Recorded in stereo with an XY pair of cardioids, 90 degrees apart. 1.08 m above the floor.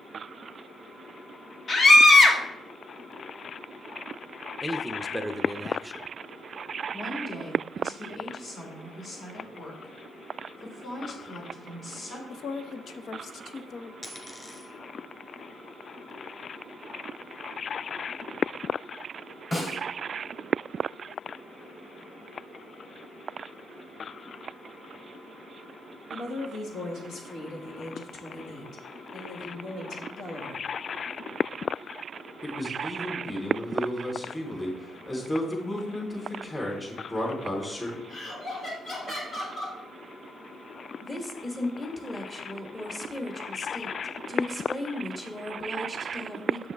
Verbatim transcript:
Anything was better than inaction. One day, as he ate someone who sat at work, the flies collected in some before it had traversed two thirds. Another of these boys was freed at the age of twenty-eight and lived in Wilmington, Delaware. It was even beating a little less feebly, as though the movement of the carriage had brought about a certain... This is an intellectual or spiritual state, to explain which you are obliged to have weak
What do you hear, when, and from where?
1.7 s a scream: 50° left, 1.6 m
4.6 s a man speaking: 5° left, 0.7 m
6.9 s a woman speaking: 55° left, 3 m
12.3 s a woman speaking: 65° left, 0.7 m
14.0 s a dropped coin: 20° left, 3 m
19.5 s a snare drum: 30° left, 3 m
26.1 s a woman speaking: 70° left, 2 m
32.4 s a man speaking: 25° left, 3.5 m
38.1 s laughter: 65° left, 4.5 m
41.0 s a woman speaking: 25° left, 1.5 m